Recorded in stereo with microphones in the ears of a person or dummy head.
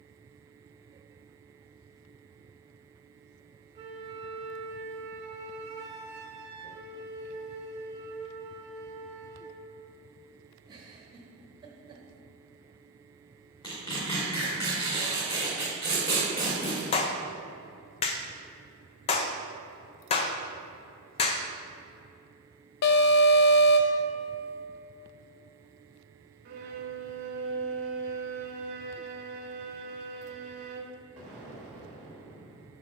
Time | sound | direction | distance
3.8 | a flute | 25° right (ahead or behind) | 0.7 m
10.7 | a giggle | 25° right (ahead or behind) | 0.8 m
13.6 | tearing paper | 25° left (ahead or behind) | 1.9 m
16.9 | a clap | 35° left (ahead or behind) | 0.6 m
22.8 | an alarm | 60° left (ahead or behind) | 0.5 m
26.4 | a violin | 50° right (ahead or behind) | 0.7 m
31.2 | an explosion | 10° right (ahead or behind) | 1.2 m